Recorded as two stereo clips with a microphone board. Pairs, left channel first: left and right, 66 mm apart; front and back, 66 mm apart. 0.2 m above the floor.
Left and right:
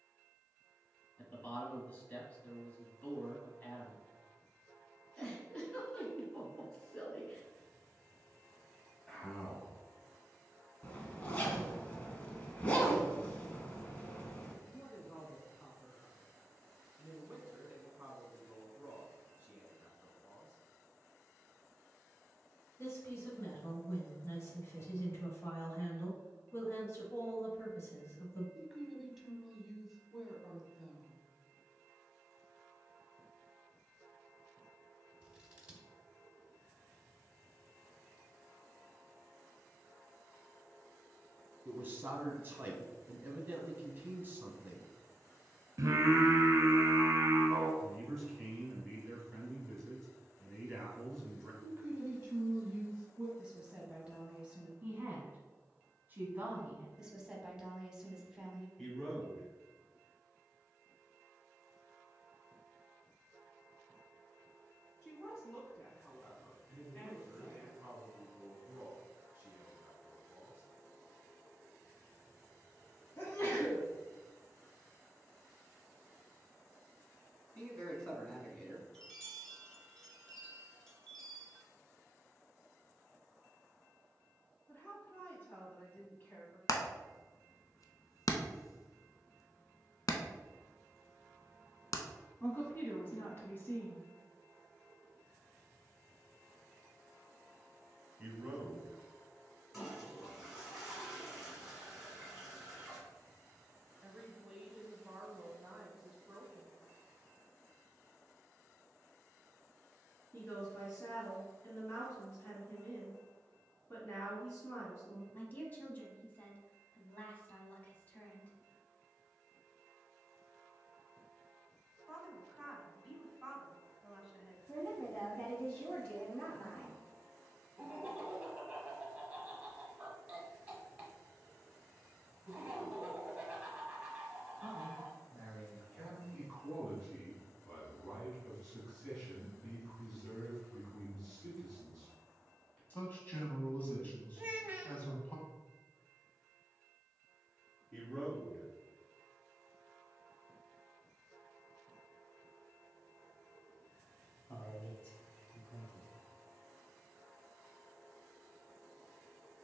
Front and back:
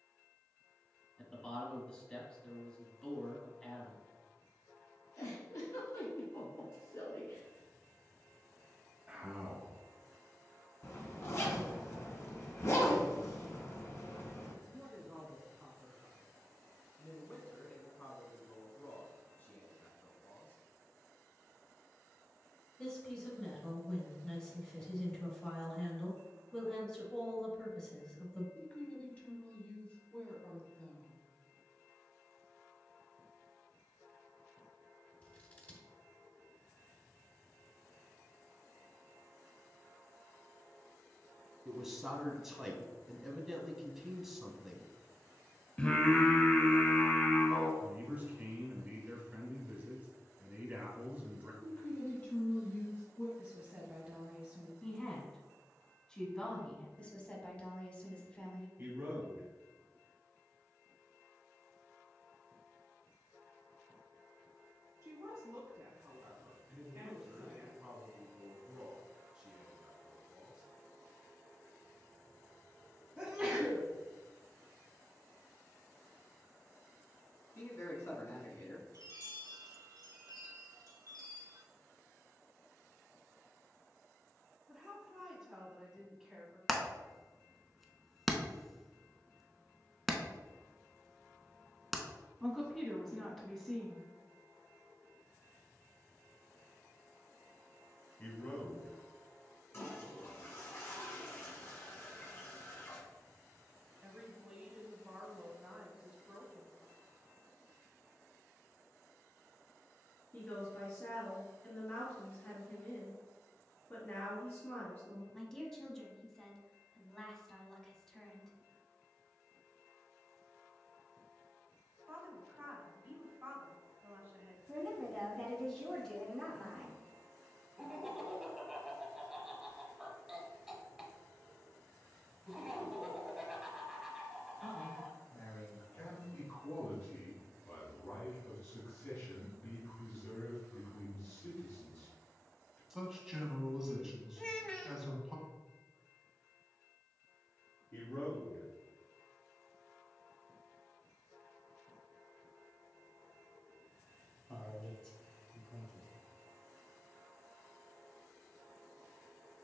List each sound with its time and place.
1.2 s a man speaking: 55° left, 1.3 m
5.2 s a giggle: 15° left, 1.8 m
9.1 s a man speaking: 150° left, 1.1 m
10.8 s a zipper: 30° left, 0.8 m
14.6 s a man speaking: 110° left, 1.5 m
17.0 s a man speaking: 35° right, 1.8 m
22.8 s a woman speaking: 75° left, 1.6 m
28.6 s a woman speaking: 15° right, 1.0 m
35.2 s scissors: 35° right, 0.9 m
41.6 s a man speaking: 100° right, 1.0 m
45.8 s singing: 65° right, 0.8 m
47.8 s a man speaking: 175° left, 1.1 m
51.6 s a woman speaking: 35° right, 1.5 m
53.4 s a woman speaking: 140° right, 1.7 m
54.8 s a woman speaking: 70° right, 1.3 m
57.0 s a woman speaking: 35° right, 1.0 m
58.8 s a man speaking: 160° left, 1.4 m
65.0 s a woman speaking: 165° left, 1.8 m
66.7 s a man speaking: 120° right, 1.4 m
73.2 s a sneeze: 120° left, 1.2 m
77.5 s a man speaking: 15° left, 1.5 m
78.9 s a chime: 170° left, 0.8 m
84.7 s a woman speaking: 95° left, 1.4 m
86.7 s hammering: 90° left, 0.6 m
92.4 s a woman speaking: 80° left, 1.3 m
98.2 s a man speaking: 40° right, 1.2 m
99.7 s a toilet flushing: 10° right, 2 m
104.0 s a woman speaking: 140° right, 1.0 m
110.3 s a woman speaking: 30° left, 1.5 m
115.3 s a woman speaking: 70° left, 1.0 m
122.1 s a woman speaking: 170° right, 1.1 m
124.7 s a woman speaking: 70° left, 1.7 m
127.8 s laughter: 110° right, 1.0 m
134.6 s a man speaking: straight ahead, 2.0 m
135.9 s a man speaking: 10° left, 1.4 m
142.9 s a man speaking: 100° left, 1.0 m
144.4 s a child speaking: 60° right, 0.6 m
147.9 s a man speaking: 15° left, 1.8 m
154.5 s a man speaking: 55° left, 1.8 m